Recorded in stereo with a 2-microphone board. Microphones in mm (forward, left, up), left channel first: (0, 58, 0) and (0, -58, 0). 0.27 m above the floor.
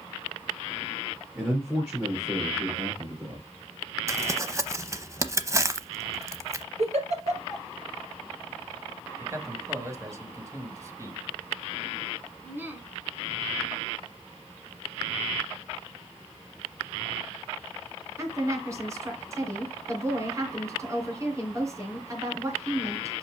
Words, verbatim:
An unfortunate affair did happen to Beth. The captain paused as he continued to speak. Nah. After Nackerson struck Teddy, the boy happened to overhear him boasting about what he meant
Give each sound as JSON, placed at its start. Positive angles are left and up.
{"t": 1.3, "sound": "a man speaking", "side_deg": -15, "distance_m": 4.0}
{"t": 4.1, "sound": "crumpling", "side_deg": -25, "distance_m": 0.7}
{"t": 6.8, "sound": "a giggle", "side_deg": -70, "distance_m": 2.5}
{"t": 9.2, "sound": "a man speaking", "side_deg": -25, "distance_m": 1.4}
{"t": 12.4, "sound": "a woman speaking", "side_deg": -20, "distance_m": 2.5}
{"t": 18.2, "sound": "a woman speaking", "side_deg": -25, "distance_m": 3.0}